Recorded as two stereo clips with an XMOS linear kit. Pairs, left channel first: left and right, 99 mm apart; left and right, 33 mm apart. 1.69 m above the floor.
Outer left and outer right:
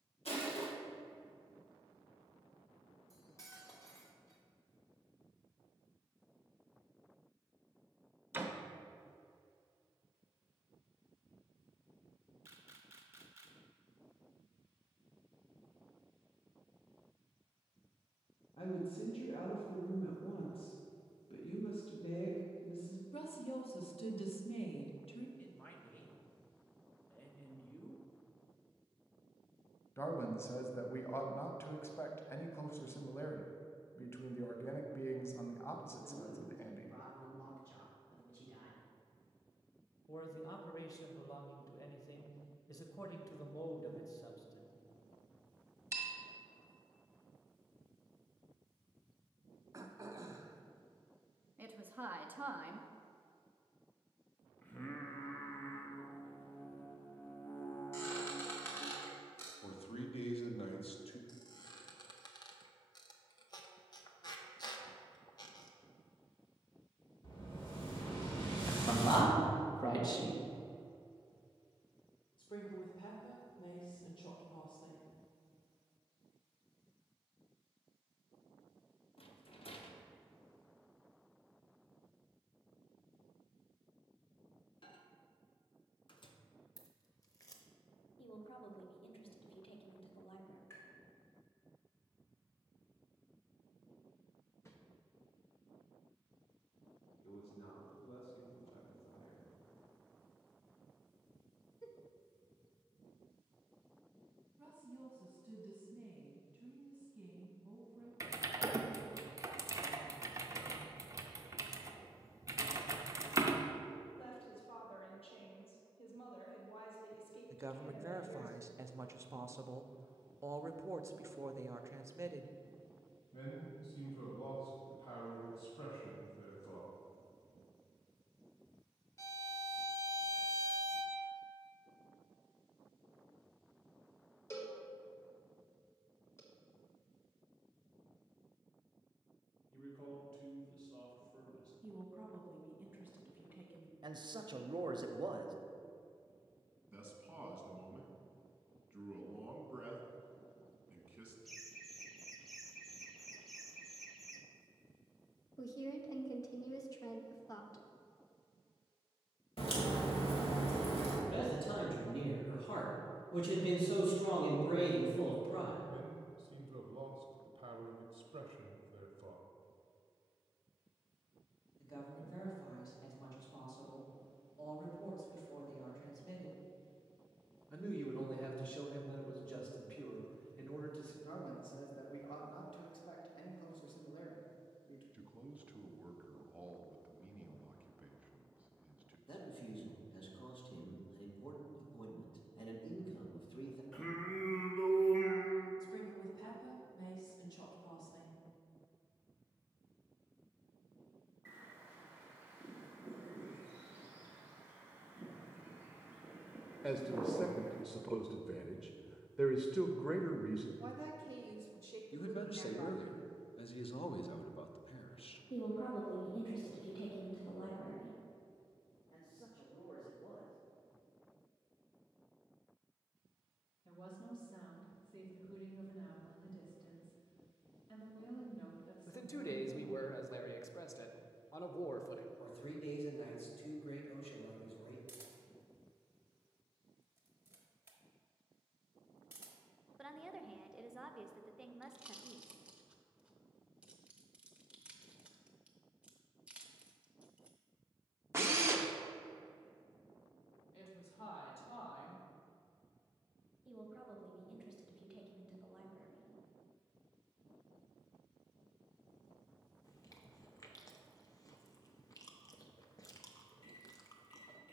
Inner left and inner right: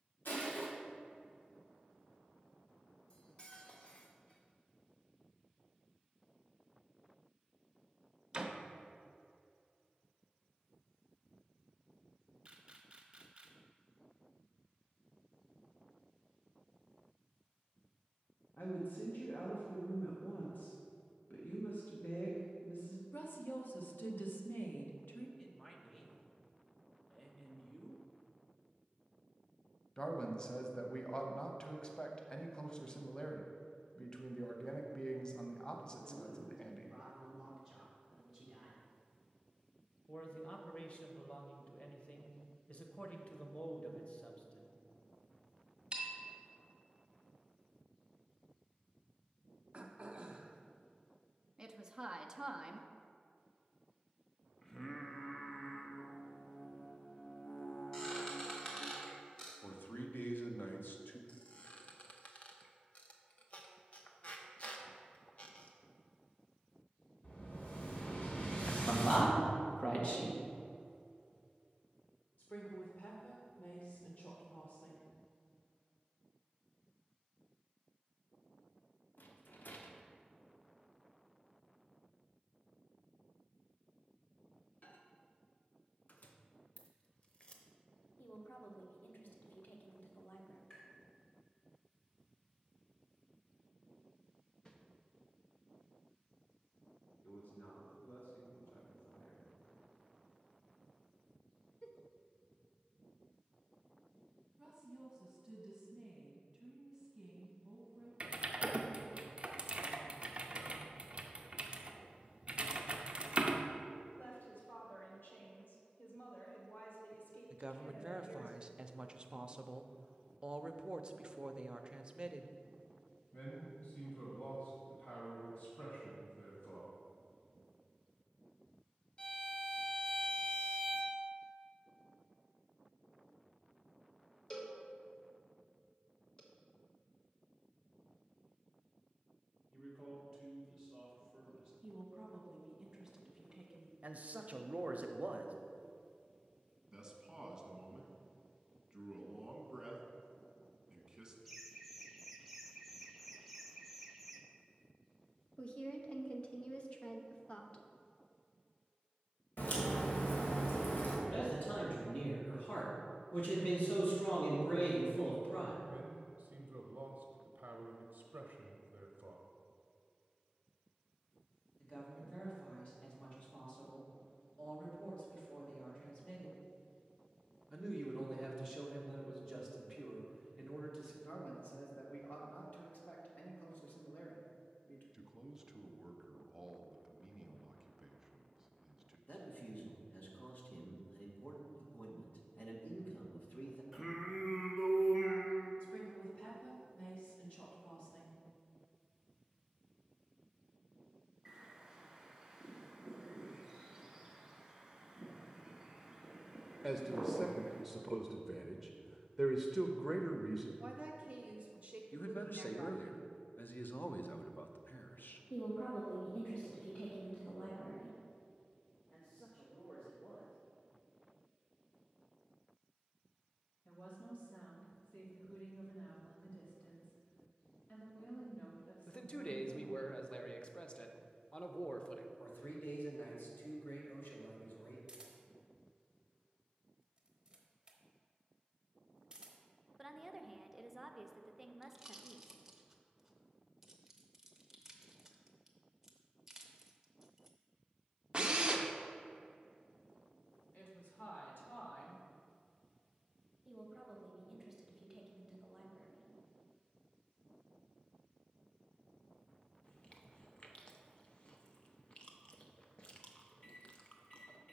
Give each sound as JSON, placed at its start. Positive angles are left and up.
{"t": 0.2, "sound": "crushing", "side_deg": 90, "distance_m": 2.0}
{"t": 3.1, "sound": "cutlery clinking", "side_deg": 30, "distance_m": 1.4}
{"t": 8.3, "sound": "a door slam", "side_deg": -20, "distance_m": 0.8}
{"t": 12.4, "sound": "a camera shutter", "side_deg": -30, "distance_m": 1.0}
{"t": 18.6, "sound": "a woman speaking", "side_deg": 70, "distance_m": 1.0}
{"t": 23.1, "sound": "a woman speaking", "side_deg": 80, "distance_m": 1.1}
{"t": 25.4, "sound": "a man speaking", "side_deg": 15, "distance_m": 1.0}
{"t": 30.0, "sound": "a man speaking", "side_deg": 25, "distance_m": 0.7}
{"t": 36.0, "sound": "a man speaking", "side_deg": 15, "distance_m": 1.9}
{"t": 40.1, "sound": "a man speaking", "side_deg": 35, "distance_m": 0.9}
{"t": 45.9, "sound": "a bell", "side_deg": -30, "distance_m": 1.2}
{"t": 49.7, "sound": "throat clearing", "side_deg": -35, "distance_m": 0.6}
{"t": 51.6, "sound": "a woman speaking", "side_deg": -20, "distance_m": 0.5}
{"t": 54.6, "sound": "singing", "side_deg": 20, "distance_m": 0.7}
{"t": 57.9, "sound": "a squeak", "side_deg": 25, "distance_m": 1.7}
{"t": 59.6, "sound": "a man speaking", "side_deg": 80, "distance_m": 0.9}
{"t": 61.3, "sound": "a squeak", "side_deg": 45, "distance_m": 0.8}
{"t": 67.2, "sound": "an explosion", "side_deg": 45, "distance_m": 1.7}
{"t": 68.7, "sound": "a man speaking", "side_deg": 45, "distance_m": 1.6}
{"t": 72.4, "sound": "a woman speaking", "side_deg": 50, "distance_m": 0.8}
{"t": 79.2, "sound": "a rattle", "side_deg": 70, "distance_m": 0.8}
{"t": 84.8, "sound": "a microwave", "side_deg": 55, "distance_m": 0.7}
{"t": 86.8, "sound": "scissors", "side_deg": 35, "distance_m": 0.8}
{"t": 88.2, "sound": "a woman speaking", "side_deg": 70, "distance_m": 1.0}
{"t": 90.7, "sound": "tapping", "side_deg": 25, "distance_m": 1.8}
{"t": 94.7, "sound": "a whoosh", "side_deg": 30, "distance_m": 0.8}
{"t": 97.2, "sound": "a man speaking", "side_deg": 85, "distance_m": 2.5}
{"t": 101.8, "sound": "a giggle", "side_deg": 35, "distance_m": 0.8}
{"t": 104.6, "sound": "a woman speaking", "side_deg": -15, "distance_m": 1.3}
{"t": 108.2, "sound": "typing on a keyboard", "side_deg": -30, "distance_m": 0.6}
{"t": 114.1, "sound": "a woman speaking", "side_deg": 70, "distance_m": 1.5}
{"t": 117.5, "sound": "a woman speaking", "side_deg": -30, "distance_m": 0.5}
{"t": 123.3, "sound": "a man speaking", "side_deg": 65, "distance_m": 1.9}
{"t": 129.2, "sound": "a violin", "side_deg": 30, "distance_m": 0.7}
{"t": 134.5, "sound": "a cowbell", "side_deg": 25, "distance_m": 1.3}
{"t": 139.7, "sound": "a man speaking", "side_deg": 10, "distance_m": 1.3}
{"t": 141.8, "sound": "a woman speaking", "side_deg": -20, "distance_m": 1.3}
{"t": 144.0, "sound": "a man speaking", "side_deg": -50, "distance_m": 0.7}
{"t": 146.9, "sound": "a man speaking", "side_deg": -15, "distance_m": 1.5}
{"t": 151.4, "sound": "laughter", "side_deg": 0, "distance_m": 1.0}
{"t": 155.6, "sound": "a woman speaking", "side_deg": 35, "distance_m": 0.9}
{"t": 159.6, "sound": "a crack", "side_deg": 65, "distance_m": 1.8}
{"t": 161.3, "sound": "a man speaking", "side_deg": 60, "distance_m": 2.5}
{"t": 165.9, "sound": "a man speaking", "side_deg": -80, "distance_m": 0.7}
{"t": 171.8, "sound": "a woman speaking", "side_deg": 40, "distance_m": 2.5}
{"t": 177.7, "sound": "a man speaking", "side_deg": 10, "distance_m": 1.3}
{"t": 181.2, "sound": "a man speaking", "side_deg": 55, "distance_m": 1.8}
{"t": 185.1, "sound": "a man speaking", "side_deg": -15, "distance_m": 0.7}
{"t": 189.3, "sound": "a man speaking", "side_deg": 55, "distance_m": 1.5}
{"t": 193.9, "sound": "singing", "side_deg": 10, "distance_m": 1.2}
{"t": 195.8, "sound": "a woman speaking", "side_deg": 45, "distance_m": 2.5}
{"t": 201.4, "sound": "a bird", "side_deg": -15, "distance_m": 1.7}
{"t": 206.8, "sound": "a man speaking", "side_deg": 5, "distance_m": 0.5}
{"t": 210.8, "sound": "a woman speaking", "side_deg": -35, "distance_m": 0.7}
{"t": 212.1, "sound": "a man speaking", "side_deg": 70, "distance_m": 0.6}
{"t": 215.5, "sound": "a woman speaking", "side_deg": 50, "distance_m": 1.1}
{"t": 219.1, "sound": "a man speaking", "side_deg": 45, "distance_m": 1.2}
{"t": 223.8, "sound": "a woman speaking", "side_deg": 50, "distance_m": 2.5}
{"t": 229.1, "sound": "a man speaking", "side_deg": 30, "distance_m": 0.6}
{"t": 232.4, "sound": "a man speaking", "side_deg": 80, "distance_m": 1.7}
{"t": 235.1, "sound": "a camera shutter", "side_deg": -20, "distance_m": 1.2}
{"t": 240.0, "sound": "a woman speaking", "side_deg": -5, "distance_m": 0.5}
{"t": 241.8, "sound": "a pop", "side_deg": -10, "distance_m": 0.8}
{"t": 248.3, "sound": "a drill", "side_deg": -25, "distance_m": 0.8}
{"t": 250.7, "sound": "a woman speaking", "side_deg": 80, "distance_m": 1.8}
{"t": 253.7, "sound": "a woman speaking", "side_deg": -10, "distance_m": 1.4}
{"t": 259.8, "sound": "chewing", "side_deg": 35, "distance_m": 0.7}
{"t": 263.6, "sound": "a microwave", "side_deg": 50, "distance_m": 1.9}